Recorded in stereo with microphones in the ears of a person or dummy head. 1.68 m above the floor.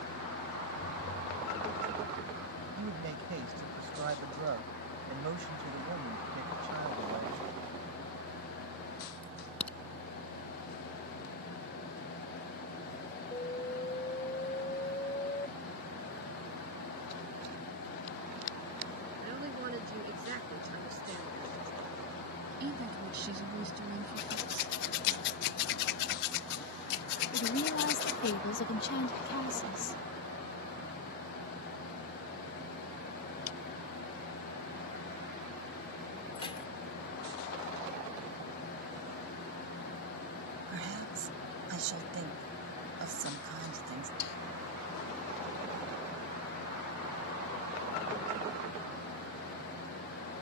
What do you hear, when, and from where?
0.8 s an explosion: 60° left (ahead or behind)
2.8 s a man speaking: 60° right (ahead or behind)
9.2 s a crack: 5° left (ahead or behind)
13.3 s an alarm: 30° left (ahead or behind)
19.2 s a woman speaking: 45° right (ahead or behind)
22.6 s a woman speaking: 60° right (ahead or behind)
24.2 s scissors: 65° left (ahead or behind)
27.3 s a woman speaking: 60° left (ahead or behind)
33.5 s a clap: 55° left (ahead or behind)
36.4 s keys jangling: 35° left (ahead or behind)
40.7 s a woman speaking: 65° right (ahead or behind)
44.2 s a snare drum: 65° left (ahead or behind)